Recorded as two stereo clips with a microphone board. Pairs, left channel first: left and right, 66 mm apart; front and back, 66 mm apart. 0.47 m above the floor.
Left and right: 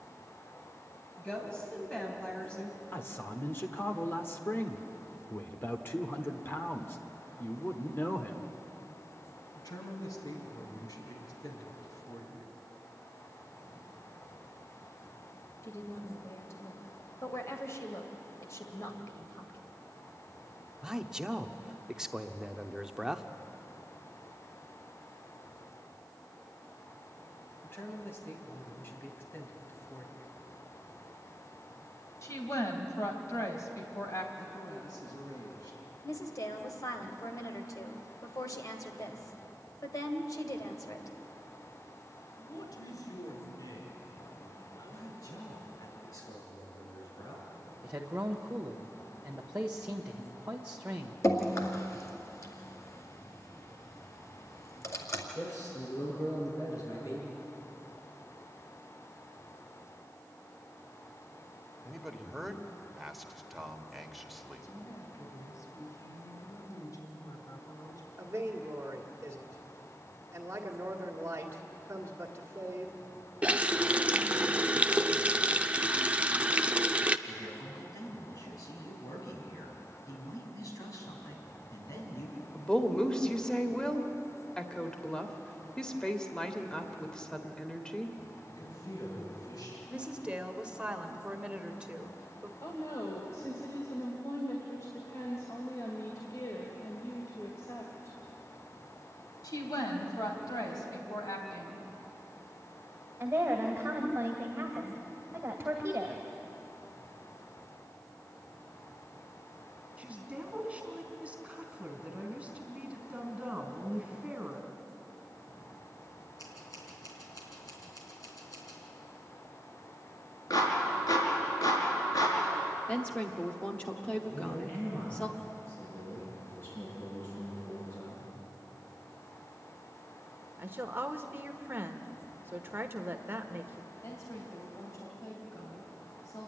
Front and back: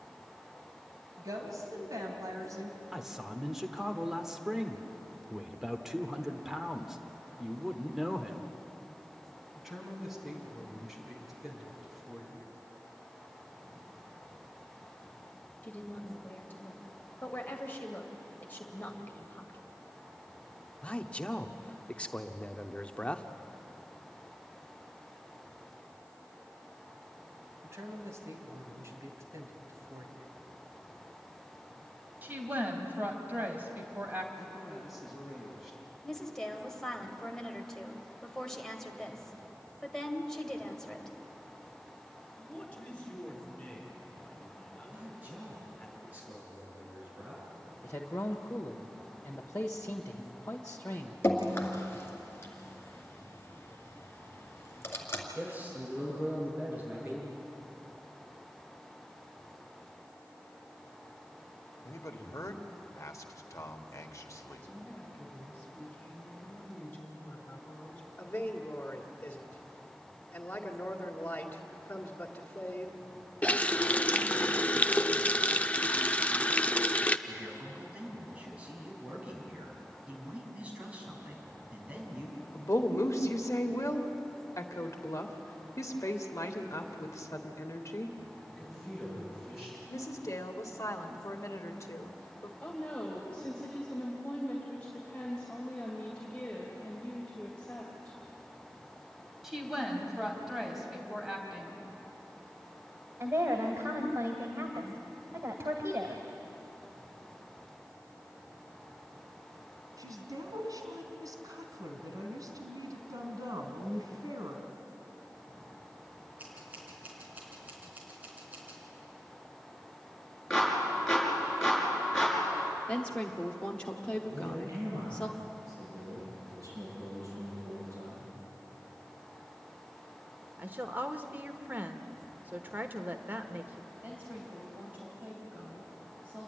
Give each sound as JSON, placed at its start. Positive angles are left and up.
{"t": 1.2, "sound": "a woman speaking", "azimuth_deg": 165, "distance_m": 4.0}
{"t": 2.9, "sound": "a man speaking", "azimuth_deg": 100, "distance_m": 1.3}
{"t": 9.6, "sound": "a man speaking", "azimuth_deg": 95, "distance_m": 3.5}
{"t": 15.6, "sound": "a woman speaking", "azimuth_deg": 55, "distance_m": 2.0}
{"t": 20.8, "sound": "a man speaking", "azimuth_deg": -30, "distance_m": 0.8}
{"t": 27.6, "sound": "a man speaking", "azimuth_deg": 140, "distance_m": 2.5}
{"t": 32.2, "sound": "a woman speaking", "azimuth_deg": 125, "distance_m": 2.5}
{"t": 34.4, "sound": "a man speaking", "azimuth_deg": 90, "distance_m": 3.5}
{"t": 36.0, "sound": "a woman speaking", "azimuth_deg": 80, "distance_m": 1.9}
{"t": 42.4, "sound": "a man speaking", "azimuth_deg": 70, "distance_m": 4.5}
{"t": 44.9, "sound": "a man speaking", "azimuth_deg": 115, "distance_m": 7.0}
{"t": 47.8, "sound": "a man speaking", "azimuth_deg": -40, "distance_m": 1.3}
{"t": 51.2, "sound": "dripping", "azimuth_deg": 55, "distance_m": 2.0}
{"t": 55.4, "sound": "a man speaking", "azimuth_deg": 120, "distance_m": 8.5}
{"t": 61.8, "sound": "a man speaking", "azimuth_deg": 0, "distance_m": 1.5}
{"t": 64.6, "sound": "a woman speaking", "azimuth_deg": 70, "distance_m": 4.5}
{"t": 68.2, "sound": "a man speaking", "azimuth_deg": -45, "distance_m": 2.0}
{"t": 73.4, "sound": "a running tap", "azimuth_deg": -45, "distance_m": 0.5}
{"t": 77.3, "sound": "a man speaking", "azimuth_deg": 110, "distance_m": 4.5}
{"t": 82.5, "sound": "a woman speaking", "azimuth_deg": 15, "distance_m": 1.7}
{"t": 88.5, "sound": "a man speaking", "azimuth_deg": 95, "distance_m": 9.0}
{"t": 89.9, "sound": "a woman speaking", "azimuth_deg": -20, "distance_m": 1.6}
{"t": 92.6, "sound": "a woman speaking", "azimuth_deg": 70, "distance_m": 2.5}
{"t": 99.4, "sound": "a woman speaking", "azimuth_deg": 95, "distance_m": 3.5}
{"t": 103.2, "sound": "a woman speaking", "azimuth_deg": -145, "distance_m": 2.0}
{"t": 110.0, "sound": "a woman speaking", "azimuth_deg": -165, "distance_m": 3.5}
{"t": 116.4, "sound": "scissors", "azimuth_deg": 115, "distance_m": 4.0}
{"t": 120.5, "sound": "a clap", "azimuth_deg": 85, "distance_m": 5.5}
{"t": 122.9, "sound": "a woman speaking", "azimuth_deg": 50, "distance_m": 1.1}
{"t": 124.3, "sound": "a man speaking", "azimuth_deg": 145, "distance_m": 9.5}
{"t": 130.6, "sound": "a woman speaking", "azimuth_deg": -130, "distance_m": 1.2}
{"t": 134.0, "sound": "a woman speaking", "azimuth_deg": 120, "distance_m": 3.0}